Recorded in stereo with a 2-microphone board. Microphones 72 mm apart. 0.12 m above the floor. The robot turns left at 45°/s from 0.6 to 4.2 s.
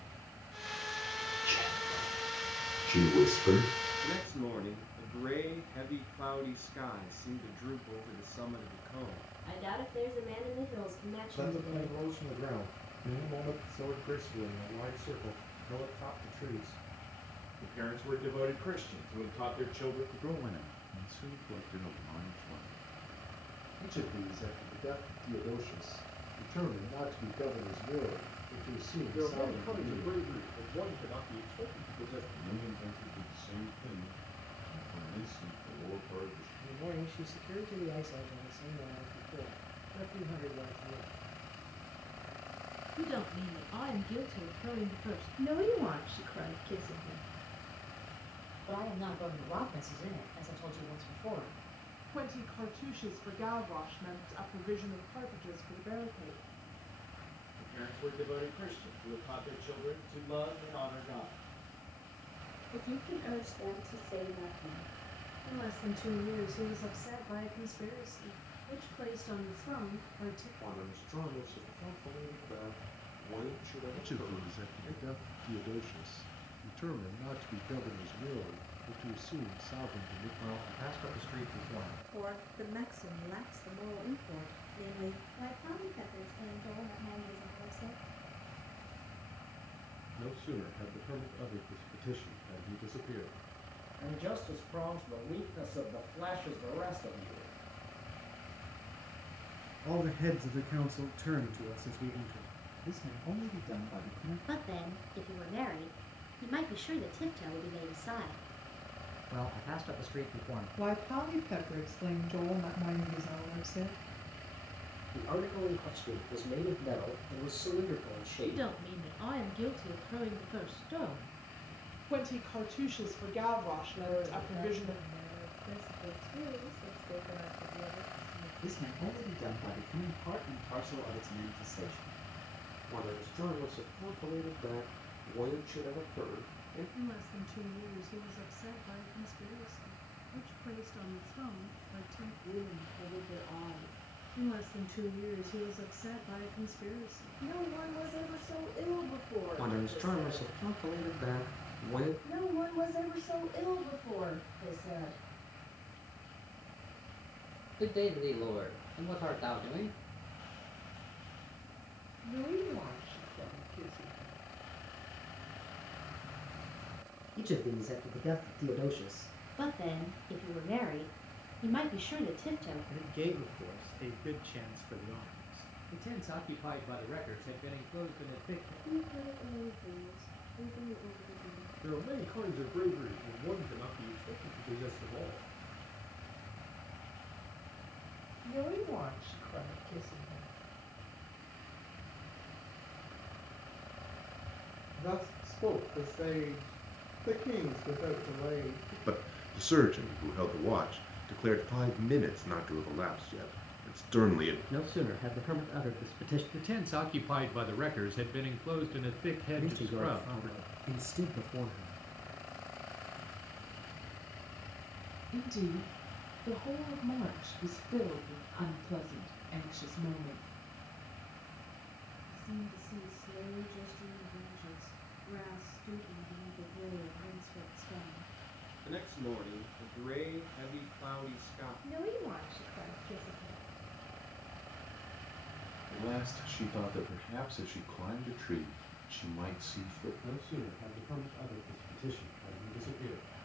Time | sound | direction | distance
1.4 | a man speaking | 35° right (ahead or behind) | 4.5 m
4.0 | a man speaking | 30° left (ahead or behind) | 1.4 m
9.4 | a woman speaking | 5° left (ahead or behind) | 4 m
11.4 | a man speaking | 50° left (ahead or behind) | 2.5 m
17.6 | a man speaking | 30° left (ahead or behind) | 3.5 m
20.1 | a man speaking | 20° left (ahead or behind) | 1.2 m
23.8 | a man speaking | 65° left (ahead or behind) | 4 m
29.1 | a man speaking | 25° left (ahead or behind) | 4 m
32.3 | a man speaking | 75° left (ahead or behind) | 4 m
36.6 | a man speaking | centre (ahead or behind) | 1.8 m
43.0 | a woman speaking | 10° left (ahead or behind) | 1.5 m
45.4 | a woman speaking | 25° right (ahead or behind) | 1.4 m
48.7 | a woman speaking | 55° left (ahead or behind) | 4 m
52.1 | a woman speaking | 15° right (ahead or behind) | 1.1 m
57.6 | a man speaking | 35° left (ahead or behind) | 3.5 m
62.7 | a woman speaking | 50° left (ahead or behind) | 3.5 m
65.5 | a woman speaking | 70° left (ahead or behind) | 4 m
70.6 | a man speaking | 45° left (ahead or behind) | 3 m
73.9 | a man speaking | 10° left (ahead or behind) | 1.1 m
80.4 | a man speaking | 15° right (ahead or behind) | 1.2 m
82.1 | a woman speaking | 40° right (ahead or behind) | 1.4 m
85.4 | a woman speaking | 45° left (ahead or behind) | 2.5 m
90.2 | a man speaking | 15° left (ahead or behind) | 1.3 m
94.0 | a man speaking | 15° right (ahead or behind) | 2 m
99.8 | a man speaking | 35° right (ahead or behind) | 1.5 m
102.8 | a man speaking | 35° left (ahead or behind) | 3 m
104.5 | a woman speaking | centre (ahead or behind) | 1.7 m
109.3 | a man speaking | 15° right (ahead or behind) | 1.1 m
110.8 | a woman speaking | 10° left (ahead or behind) | 2 m
115.1 | a man speaking | 70° left (ahead or behind) | 3 m
118.5 | a woman speaking | 10° right (ahead or behind) | 1.6 m
122.1 | a woman speaking | 5° left (ahead or behind) | 2.5 m
124.0 | a woman speaking | 40° right (ahead or behind) | 1.7 m
128.6 | a man speaking | 65° left (ahead or behind) | 3 m
132.9 | a man speaking | 50° left (ahead or behind) | 3 m
136.9 | a woman speaking | 10° right (ahead or behind) | 1.1 m
142.4 | a woman speaking | 35° left (ahead or behind) | 3.5 m
144.4 | a woman speaking | 30° left (ahead or behind) | 2.0 m
147.4 | a woman speaking | 35° left (ahead or behind) | 3 m
149.6 | a man speaking | 15° left (ahead or behind) | 1.6 m
152.2 | a woman speaking | 75° left (ahead or behind) | 5 m
157.8 | a man speaking | 60° left (ahead or behind) | 3 m
162.2 | a woman speaking | 25° right (ahead or behind) | 2 m
167.4 | a man speaking | 10° right (ahead or behind) | 1.7 m
169.6 | a woman speaking | 10° left (ahead or behind) | 2.5 m
172.9 | a man speaking | 20° right (ahead or behind) | 1.1 m
175.9 | a man speaking | 40° left (ahead or behind) | 1.4 m
178.8 | a woman speaking | 60° left (ahead or behind) | 4.5 m
181.8 | a man speaking | 25° right (ahead or behind) | 1.7 m
188.4 | a woman speaking | 75° left (ahead or behind) | 5.5 m
194.9 | a woman speaking | 30° left (ahead or behind) | 4 m
199.1 | a man speaking | 10° right (ahead or behind) | 1.2 m
204.7 | a man speaking | 20° right (ahead or behind) | 1.2 m
206.5 | a man speaking | 20° right (ahead or behind) | 1.1 m
209.6 | a woman speaking | 40° right (ahead or behind) | 1.4 m
215.3 | a woman speaking | 55° left (ahead or behind) | 3.5 m
222.3 | a woman speaking | 35° left (ahead or behind) | 2.0 m
228.8 | a man speaking | 30° left (ahead or behind) | 1.8 m
231.8 | a woman speaking | 15° right (ahead or behind) | 1.6 m
235.9 | a man speaking | 20° left (ahead or behind) | 3 m
240.2 | a man speaking | 30° left (ahead or behind) | 4 m